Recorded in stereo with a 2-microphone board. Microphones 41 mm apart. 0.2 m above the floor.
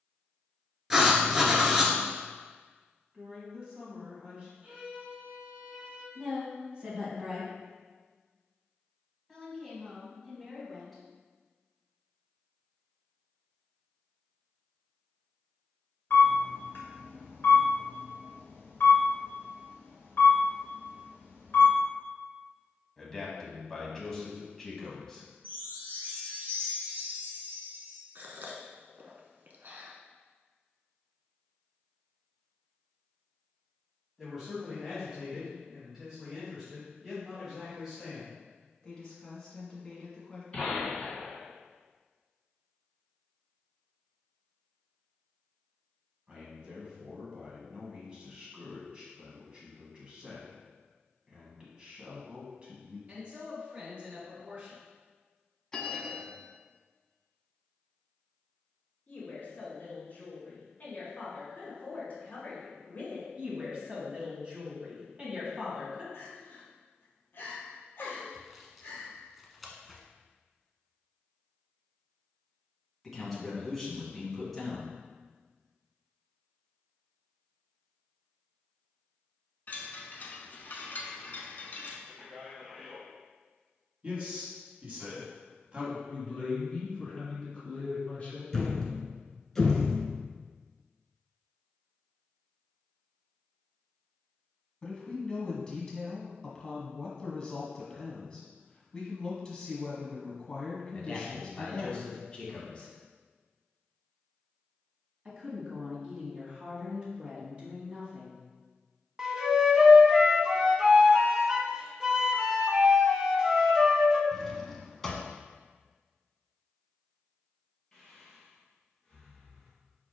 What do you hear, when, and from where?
0.9 s writing: 15° right (ahead or behind), 0.8 m
3.1 s a woman speaking: 25° right (ahead or behind), 1.7 m
4.6 s a violin: 20° right (ahead or behind), 1.7 m
6.2 s a woman speaking: 25° right (ahead or behind), 1.4 m
9.3 s a woman speaking: 5° left (ahead or behind), 1.5 m
16.1 s a camera shutter: 60° left (ahead or behind), 1.9 m
23.0 s a man speaking: 10° left (ahead or behind), 1.0 m
25.4 s a chime: 60° right (ahead or behind), 0.7 m
28.1 s a gasp: 50° right (ahead or behind), 0.6 m
34.2 s a man speaking: 10° right (ahead or behind), 1.7 m
38.8 s a woman speaking: 15° left (ahead or behind), 1.7 m
40.5 s a gunshot: 30° left (ahead or behind), 1.8 m
46.3 s a man speaking: 25° right (ahead or behind), 1.4 m
53.1 s a man speaking: 40° right (ahead or behind), 1.8 m
55.7 s a bell: 15° left (ahead or behind), 0.7 m
59.1 s a woman speaking: 40° left (ahead or behind), 1.9 m
63.4 s a woman speaking: 30° right (ahead or behind), 1.3 m
66.1 s crying: 55° left (ahead or behind), 1.4 m
68.3 s sawing: centre (ahead or behind), 0.6 m
73.0 s a man speaking: 5° left (ahead or behind), 1.7 m
79.7 s a chime: 50° left (ahead or behind), 0.6 m
82.1 s a man speaking: 20° right (ahead or behind), 1.4 m
84.0 s a man speaking: 40° right (ahead or behind), 2.0 m
86.1 s a man speaking: 25° left (ahead or behind), 1.7 m
88.5 s a thud: 15° left (ahead or behind), 0.8 m
94.8 s a man speaking: 20° left (ahead or behind), 1.2 m
100.9 s a man speaking: 25° left (ahead or behind), 1.1 m
105.2 s a woman speaking: 35° right (ahead or behind), 1.2 m
109.2 s a flute: 15° right (ahead or behind), 0.5 m
114.3 s a drawer: 10° left (ahead or behind), 0.6 m
117.9 s breathing: 15° left (ahead or behind), 1.9 m